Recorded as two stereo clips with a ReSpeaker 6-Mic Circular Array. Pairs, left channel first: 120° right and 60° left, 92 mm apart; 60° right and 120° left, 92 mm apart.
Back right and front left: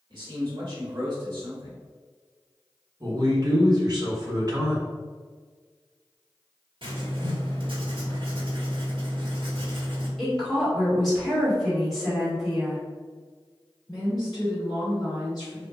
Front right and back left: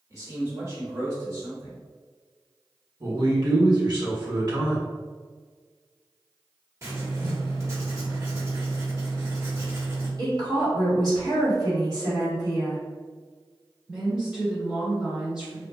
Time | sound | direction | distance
0.1 | a man speaking | 75° left | 1.5 m
3.0 | a man speaking | 95° left | 1.1 m
6.8 | writing | 65° left | 1.2 m
10.2 | a woman speaking | 155° left | 1.7 m
13.9 | a woman speaking | 160° right | 1.8 m